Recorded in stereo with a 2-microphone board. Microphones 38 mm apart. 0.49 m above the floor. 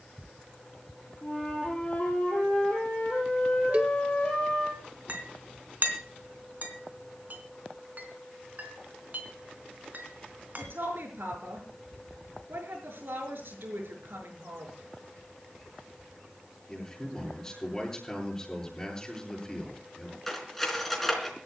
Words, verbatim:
Tell me, Papa, what had the flowers to do with your coming home? In a few moments, the whites found themselves masters of the field, you know.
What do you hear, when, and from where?
1.2 s a flute: 35° left (ahead or behind), 8 m
3.7 s a cowbell: 35° right (ahead or behind), 1.1 m
5.1 s a clink: 50° right (ahead or behind), 3.5 m
10.6 s a woman speaking: 65° right (ahead or behind), 6.5 m
16.7 s a man speaking: 10° left (ahead or behind), 8 m
20.3 s cutlery clinking: centre (ahead or behind), 4 m